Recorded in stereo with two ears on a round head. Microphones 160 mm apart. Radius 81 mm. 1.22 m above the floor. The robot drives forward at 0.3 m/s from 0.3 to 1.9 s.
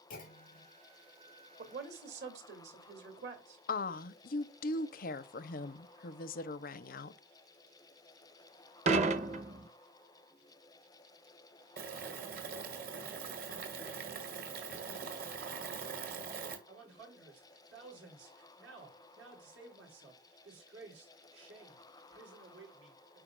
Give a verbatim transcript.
But what is the substance of his request? Ah, you do care for him, her visitor rang out. I want hundreds, thousands, now, now to save myself. Disgrace, shame, prison await me.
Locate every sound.
0.1 s a clunk: 55° left (ahead or behind), 2 m
1.6 s a woman speaking: 65° right (ahead or behind), 2.5 m
3.7 s a woman speaking: 55° left (ahead or behind), 0.6 m
8.9 s dishes clattering: 40° right (ahead or behind), 0.7 m
11.8 s boiling: 50° right (ahead or behind), 1.8 m
16.7 s a man speaking: 85° right, 6 m